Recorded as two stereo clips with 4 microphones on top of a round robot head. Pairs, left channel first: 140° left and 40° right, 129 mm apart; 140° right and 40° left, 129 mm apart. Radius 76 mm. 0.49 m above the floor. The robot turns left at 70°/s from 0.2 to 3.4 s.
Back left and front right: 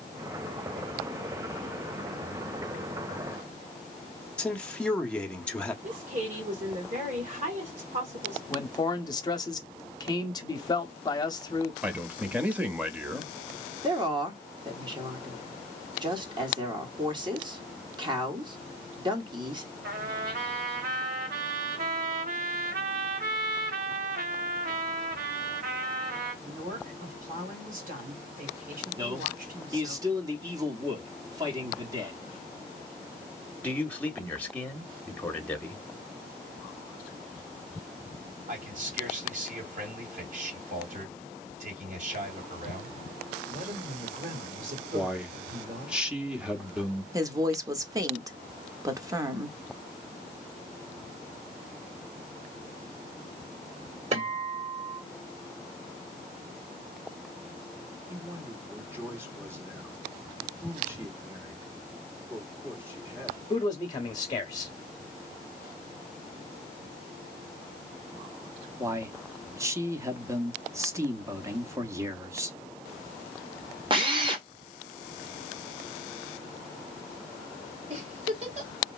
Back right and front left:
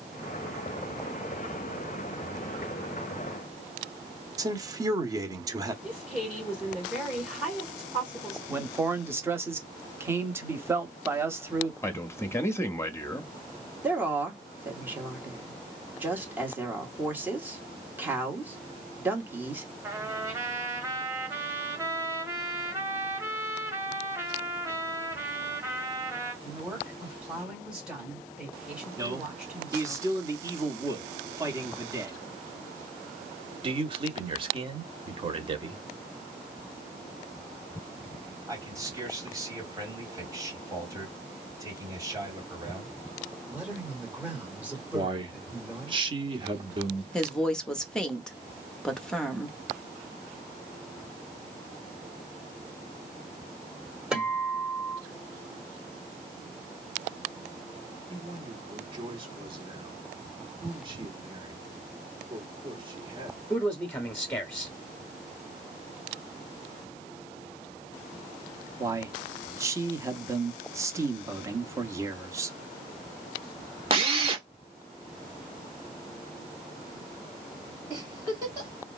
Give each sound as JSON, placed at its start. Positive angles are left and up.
{"t": 4.4, "sound": "a man speaking", "azimuth_deg": 65, "distance_m": 0.9}
{"t": 5.8, "sound": "a woman speaking", "azimuth_deg": -40, "distance_m": 1.8}
{"t": 8.5, "sound": "a man speaking", "azimuth_deg": 100, "distance_m": 0.9}
{"t": 11.8, "sound": "a man speaking", "azimuth_deg": -105, "distance_m": 0.8}
{"t": 13.8, "sound": "a woman speaking", "azimuth_deg": -25, "distance_m": 1.3}
{"t": 19.8, "sound": "a trumpet", "azimuth_deg": -30, "distance_m": 1.2}
{"t": 26.4, "sound": "a woman speaking", "azimuth_deg": -40, "distance_m": 2.0}
{"t": 29.0, "sound": "a man speaking", "azimuth_deg": -5, "distance_m": 1.3}
{"t": 33.6, "sound": "a man speaking", "azimuth_deg": 65, "distance_m": 1.0}
{"t": 38.5, "sound": "a man speaking", "azimuth_deg": -25, "distance_m": 2.5}
{"t": 43.5, "sound": "a man speaking", "azimuth_deg": -40, "distance_m": 1.9}
{"t": 44.9, "sound": "a man speaking", "azimuth_deg": 40, "distance_m": 1.0}
{"t": 47.1, "sound": "a woman speaking", "azimuth_deg": -60, "distance_m": 0.7}
{"t": 54.1, "sound": "a guitar", "azimuth_deg": -40, "distance_m": 2.0}
{"t": 58.1, "sound": "a man speaking", "azimuth_deg": 25, "distance_m": 1.4}
{"t": 63.5, "sound": "a man speaking", "azimuth_deg": 155, "distance_m": 0.8}
{"t": 68.8, "sound": "a man speaking", "azimuth_deg": 0, "distance_m": 0.7}
{"t": 73.9, "sound": "a drill", "azimuth_deg": 5, "distance_m": 1.0}
{"t": 77.9, "sound": "a giggle", "azimuth_deg": -20, "distance_m": 2.5}